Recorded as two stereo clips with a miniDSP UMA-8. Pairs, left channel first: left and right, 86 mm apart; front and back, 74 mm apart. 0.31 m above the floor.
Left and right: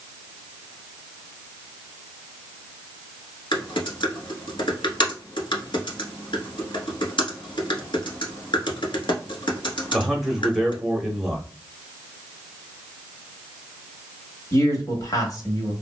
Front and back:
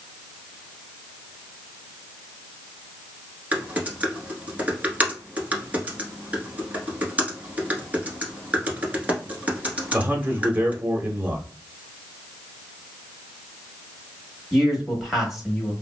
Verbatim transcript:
The hunters were therefore in luck. Years will pass and you will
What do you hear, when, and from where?
3.5 s typing on a keyboard: 110° left, 1.0 m
9.9 s a man speaking: 175° right, 0.9 m
14.5 s a man speaking: 95° left, 1.2 m